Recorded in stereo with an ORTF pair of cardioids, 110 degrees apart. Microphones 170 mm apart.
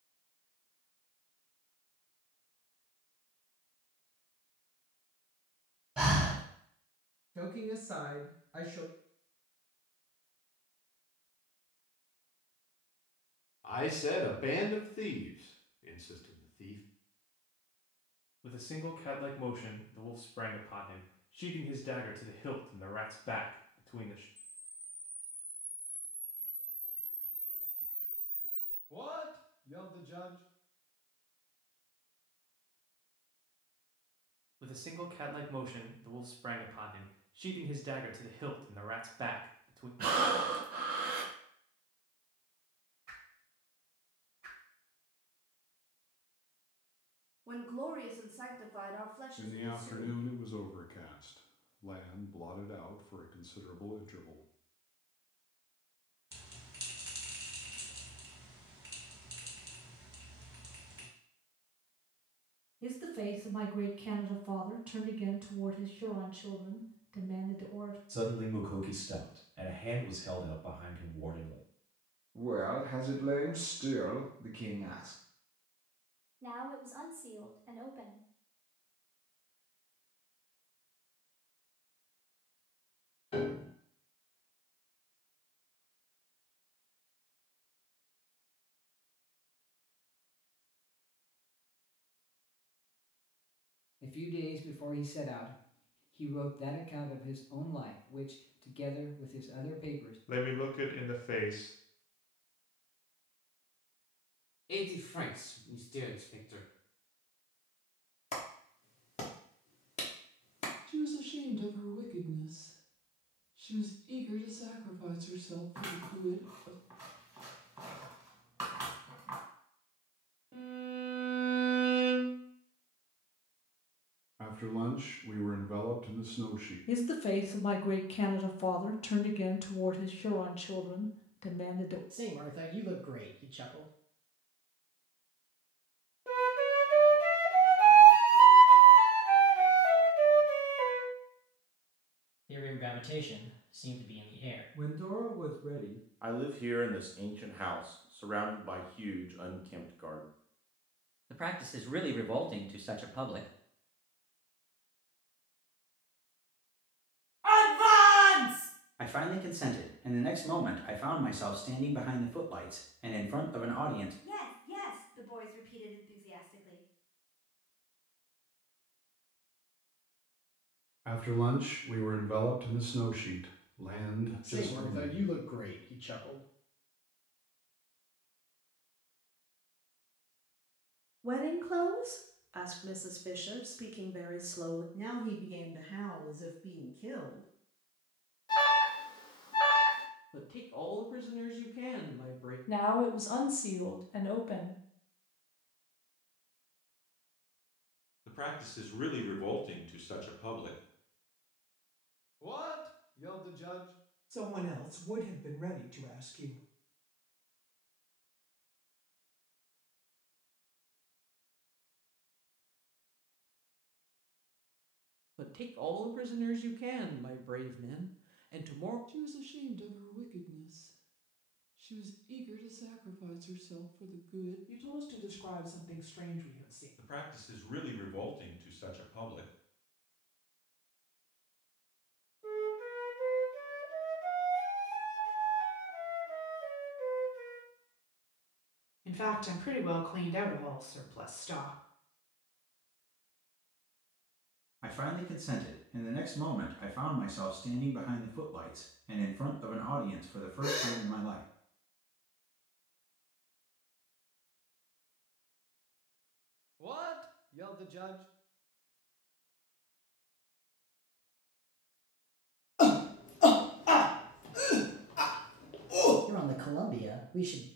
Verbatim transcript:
Joking aside, I shook. I said a band of thieves, insisted the thief. With a single cat-like motion, the wolf sprang upon him, sheathing his dagger to the hilt in the rat's back between the sh- What? Yelled the judge. With a single cat-like motion, the wolf sprang upon him, sheathing his dagger to the hilt in the rat's back between... When glorious and sanctified our flesh is... In the afternoon it was overcast, land blotted out for a considerable interval. Is the face of my great Canada father turned again toward his Huron children? Demanded the orator. Suddenly Mukoki stopped, and a hand was held out behind him warningly. Well, has it lain still? The king asked. Now it was unsealed and open. A few days before he set out, he wrote that account of his own life, which, together with his other papers... Let me look it in the face. Eighty francs, Mister Inspector. She was ashamed of her wickedness. She was eager to sacrifice herself for the good of... After lunch, we were enveloped in the snow sheet. Is the face of my great Canada father turned again toward his Huron children? Demanded the... Say, Martha, you look great, he chuckled. Theory of gravitation seemed to be in the air. When Dora was ready... I live here in this ancient house, surrounded by huge, unkempt garden. The practice is really revolting to such a public. I finally consented, and the next moment I found myself standing behind the footlights and in front of an audience. Yes, yes, the boys repeated enthusiastically. After lunch, we were enveloped in the snow sheet. Land... Say, Martha, you look great, he chuckled. Wedding clothes? Asked Missus Fisher, speaking very slowly. Now he began to howl as if being killed. But take all the prisoners you can, my break. Now it was unsealed and open. The practice is really revolting to such a public. What? Yelled the judge. Someone else would have been ready to ask you. But take all the prisoners you can, my brave men. And tomorrow she was ashamed of her wickedness. She was eager to sacrifice herself for the good. You told us to describe something strange we have seen. The practice is really revolting to such a public. In fact, I'm pretty well cleaned out of all surplus stock. I finally consented, and the next moment I found myself standing behind the footlights and in front of an audience for the first time in my life. What? Yelled the judge. You're on the Columbia. We should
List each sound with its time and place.
6.0 s breathing: 5° right, 1.2 m
7.3 s a woman speaking: 10° right, 1.4 m
13.6 s a man speaking: 45° left, 0.8 m
18.4 s a man speaking: 40° left, 0.6 m
24.4 s a camera shutter: 5° right, 1.0 m
28.9 s a man speaking: 5° left, 1.1 m
34.6 s a man speaking: 25° right, 0.8 m
40.0 s breathing: 60° right, 0.9 m
43.1 s a whoosh: 70° right, 0.9 m
47.5 s a woman speaking: 20° right, 0.8 m
49.4 s a man speaking: 25° left, 0.6 m
56.3 s a bell: 15° right, 1.4 m
62.8 s a woman speaking: 10° right, 1.3 m
68.1 s a man speaking: 25° right, 1.1 m
72.3 s a man speaking: 20° right, 0.7 m
76.4 s a woman speaking: 15° right, 1.0 m
83.3 s a piano: 35° left, 0.8 m
94.0 s a man speaking: 35° left, 0.7 m
100.3 s a man speaking: 50° left, 0.7 m
104.7 s a man speaking: 45° left, 0.8 m
108.3 s a clap: 45° left, 0.7 m
110.9 s a woman speaking: 30° right, 1.1 m
115.8 s scissors: 15° right, 1.4 m
120.5 s a violin: 25° right, 1.1 m
124.4 s a man speaking: 5° right, 0.6 m
126.9 s a woman speaking: 40° left, 0.6 m
132.1 s a man speaking: 30° right, 0.5 m
136.3 s a flute: 10° right, 0.9 m
142.5 s a man speaking: 55° left, 1.1 m
144.7 s a man speaking: 20° right, 1.3 m
146.2 s a man speaking: 10° right, 0.7 m
151.3 s a man speaking: 10° right, 0.7 m
157.4 s a shout: 15° right, 1.5 m
159.0 s a man speaking: 10° right, 0.9 m
164.2 s a woman speaking: 70° left, 1.0 m
171.1 s a man speaking: 10° right, 1.1 m
174.4 s a man speaking: 40° left, 0.6 m
181.2 s a woman speaking: 15° right, 0.8 m
184.9 s a woman speaking: 15° right, 1.4 m
188.5 s an alarm: 25° left, 0.6 m
190.3 s a woman speaking: 50° left, 0.7 m
192.7 s a woman speaking: 60° left, 0.5 m
198.3 s a man speaking: 50° left, 0.8 m
202.4 s a man speaking: 20° left, 0.8 m
204.3 s a woman speaking: 5° right, 1.0 m
215.4 s a woman speaking: 65° right, 0.5 m
219.1 s a woman speaking: 40° right, 0.6 m
224.7 s a woman speaking: 40° left, 0.8 m
227.0 s a man speaking: 65° left, 0.8 m
232.4 s a flute: 20° right, 1.2 m
239.1 s a woman speaking: 45° left, 0.9 m
244.8 s a man speaking: 15° right, 1.4 m
250.6 s a gasp: 65° left, 0.8 m
256.8 s a man speaking: 60° right, 0.5 m
262.8 s a shout: 50° left, 0.7 m
266.3 s a man speaking: 50° right, 0.5 m